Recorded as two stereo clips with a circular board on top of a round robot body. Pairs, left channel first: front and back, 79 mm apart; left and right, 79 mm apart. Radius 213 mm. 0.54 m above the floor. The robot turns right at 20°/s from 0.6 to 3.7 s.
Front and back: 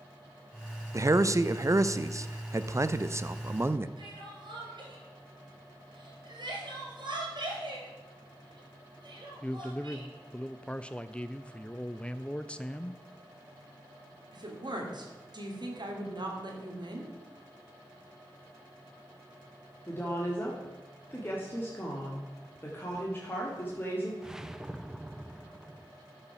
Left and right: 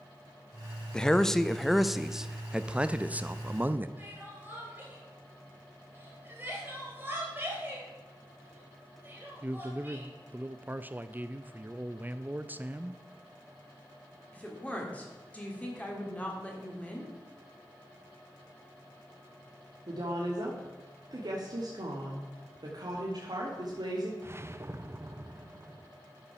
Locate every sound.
0.9 s a man speaking: 165° left, 0.7 m; by 3.9 s 140° right, 0.7 m
4.0 s crying: 155° right, 2.5 m
9.4 s a man speaking: 60° right, 0.6 m
14.3 s a woman speaking: 160° left, 2 m
19.9 s a woman speaking: 60° right, 1.6 m
24.2 s a whoosh: 100° right, 0.8 m